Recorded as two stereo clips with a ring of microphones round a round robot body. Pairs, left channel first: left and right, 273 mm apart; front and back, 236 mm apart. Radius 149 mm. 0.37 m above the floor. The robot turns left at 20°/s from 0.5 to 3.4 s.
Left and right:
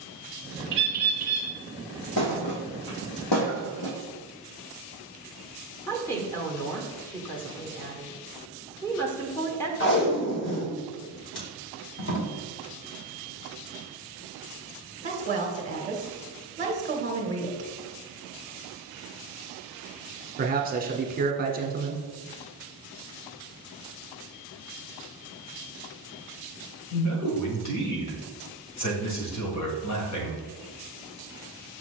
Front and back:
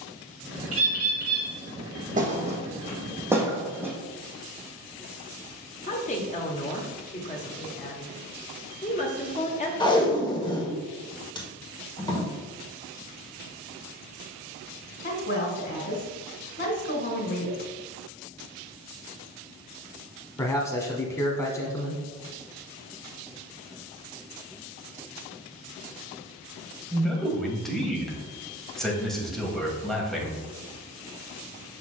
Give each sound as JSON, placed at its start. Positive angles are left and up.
{"t": 0.7, "sound": "a bird", "azimuth_deg": -140, "distance_m": 1.8}
{"t": 2.2, "sound": "a thud", "azimuth_deg": 125, "distance_m": 2.0}
{"t": 5.9, "sound": "a woman speaking", "azimuth_deg": 15, "distance_m": 1.6}
{"t": 9.8, "sound": "tape being pulled", "azimuth_deg": 65, "distance_m": 1.9}
{"t": 15.0, "sound": "a woman speaking", "azimuth_deg": -35, "distance_m": 2.0}
{"t": 20.4, "sound": "a man speaking", "azimuth_deg": -70, "distance_m": 1.3}
{"t": 26.9, "sound": "a man speaking", "azimuth_deg": 90, "distance_m": 1.9}